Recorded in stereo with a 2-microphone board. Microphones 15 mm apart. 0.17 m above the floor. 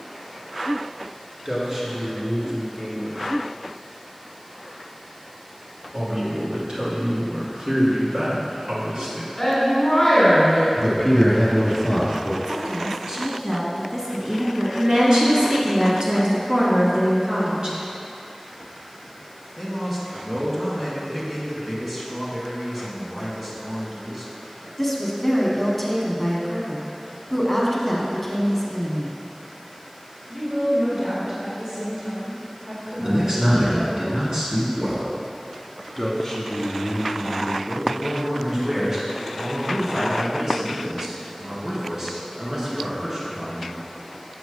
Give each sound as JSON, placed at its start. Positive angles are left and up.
{"t": 1.4, "sound": "a man speaking", "side_deg": -35, "distance_m": 1.9}
{"t": 5.9, "sound": "a man speaking", "side_deg": -50, "distance_m": 2.5}
{"t": 9.4, "sound": "a woman speaking", "side_deg": 30, "distance_m": 1.4}
{"t": 10.8, "sound": "a man speaking", "side_deg": 0, "distance_m": 1.1}
{"t": 12.4, "sound": "a woman speaking", "side_deg": -35, "distance_m": 1.6}
{"t": 14.8, "sound": "a woman speaking", "side_deg": -55, "distance_m": 2.0}
{"t": 19.6, "sound": "a man speaking", "side_deg": -10, "distance_m": 1.6}
{"t": 24.8, "sound": "a woman speaking", "side_deg": 20, "distance_m": 1.0}
{"t": 30.3, "sound": "a woman speaking", "side_deg": -30, "distance_m": 1.8}
{"t": 33.0, "sound": "a man speaking", "side_deg": -35, "distance_m": 1.8}
{"t": 36.0, "sound": "a man speaking", "side_deg": 15, "distance_m": 1.3}
{"t": 37.7, "sound": "a man speaking", "side_deg": -25, "distance_m": 2.0}